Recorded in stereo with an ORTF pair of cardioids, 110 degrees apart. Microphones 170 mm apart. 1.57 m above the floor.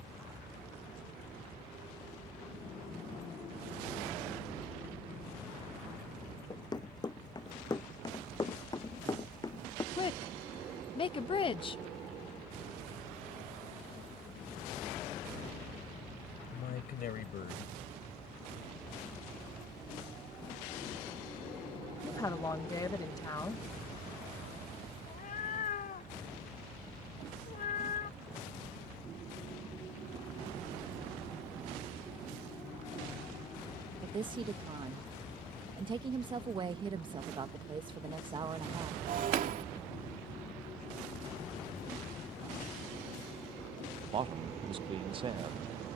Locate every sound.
6.5 s running footsteps: 25° left
9.9 s a woman speaking: 30° left
16.5 s a man speaking: 60° left
22.0 s a woman speaking: 20° left
25.1 s a cat meowing: 50° left
34.0 s a woman speaking: 30° right
39.1 s breaking glass: 55° right
44.0 s a man speaking: 30° right